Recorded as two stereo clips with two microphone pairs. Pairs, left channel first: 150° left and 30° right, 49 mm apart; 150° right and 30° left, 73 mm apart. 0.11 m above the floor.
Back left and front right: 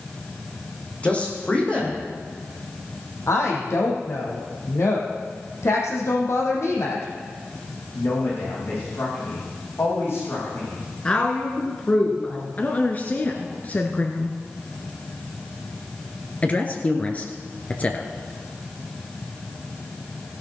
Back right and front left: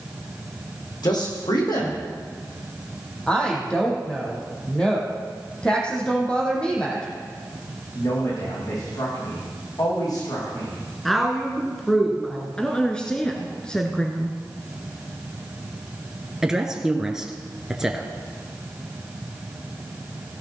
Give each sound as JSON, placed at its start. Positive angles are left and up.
{"t": 1.0, "sound": "a man speaking", "azimuth_deg": -145, "distance_m": 4.5}
{"t": 3.3, "sound": "a woman speaking", "azimuth_deg": 135, "distance_m": 4.0}
{"t": 7.9, "sound": "a man speaking", "azimuth_deg": -175, "distance_m": 7.0}
{"t": 11.1, "sound": "a woman speaking", "azimuth_deg": 125, "distance_m": 1.8}
{"t": 12.6, "sound": "a woman speaking", "azimuth_deg": 140, "distance_m": 1.4}
{"t": 16.4, "sound": "a woman speaking", "azimuth_deg": 110, "distance_m": 1.3}